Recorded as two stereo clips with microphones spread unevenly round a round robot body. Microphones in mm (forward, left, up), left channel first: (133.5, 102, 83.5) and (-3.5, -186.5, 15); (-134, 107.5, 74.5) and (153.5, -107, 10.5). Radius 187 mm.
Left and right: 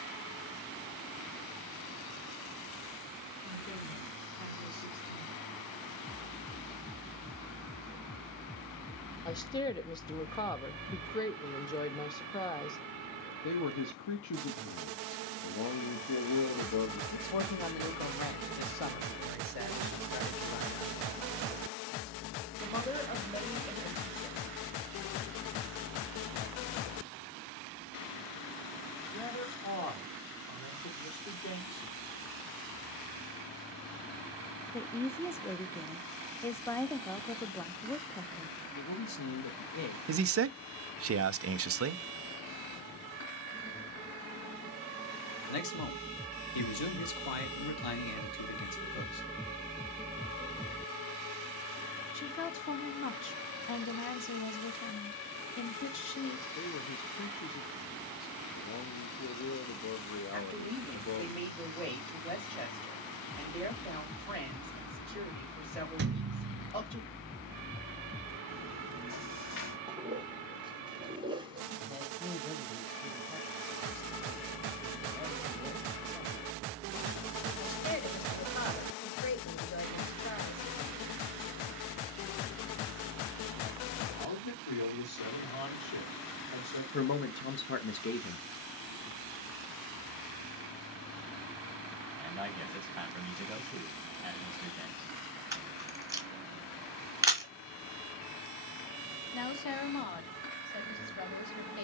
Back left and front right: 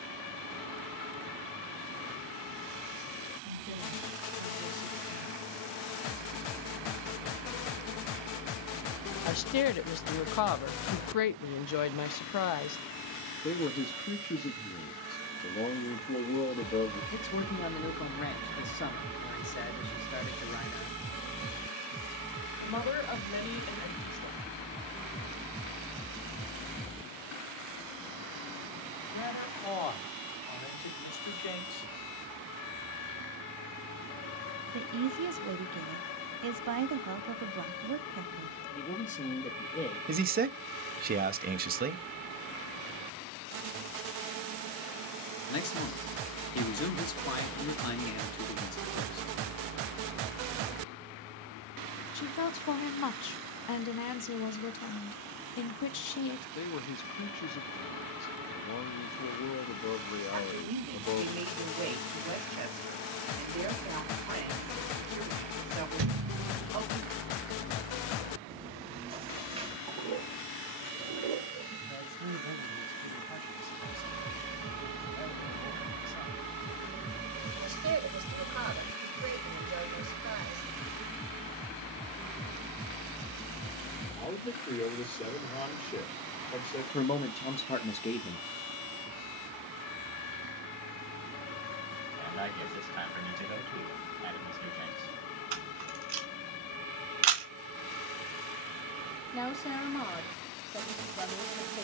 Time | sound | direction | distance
3.4 | a woman speaking | 20° left | 3.5 m
9.2 | a woman speaking | 150° left | 0.5 m
13.4 | a man speaking | 80° left | 1.0 m
17.1 | a man speaking | 80° left | 1.2 m
22.6 | a woman speaking | 145° left | 1.5 m
29.1 | a man speaking | 125° left | 1.8 m
34.7 | a woman speaking | 25° right | 0.7 m
38.8 | a man speaking | 70° left | 1.3 m
40.1 | a man speaking | 90° right | 0.7 m
45.5 | a man speaking | 90° left | 1.4 m
52.1 | a woman speaking | 120° left | 0.8 m
56.5 | a man speaking | 110° left | 0.6 m
60.3 | a woman speaking | 10° right | 4.5 m
66.0 | a thud | 55° right | 0.9 m
68.5 | chewing | 40° left | 2 m
69.9 | a toilet flushing | 40° right | 1.1 m
71.9 | a man speaking | 25° right | 4 m
77.6 | a woman speaking | 10° left | 3.5 m
84.2 | a man speaking | 70° left | 2.5 m
86.9 | a man speaking | 75° left | 1.0 m
92.2 | a man speaking | 25° right | 5 m
95.5 | a camera shutter | 40° right | 2.5 m
99.3 | a woman speaking | 60° left | 1.6 m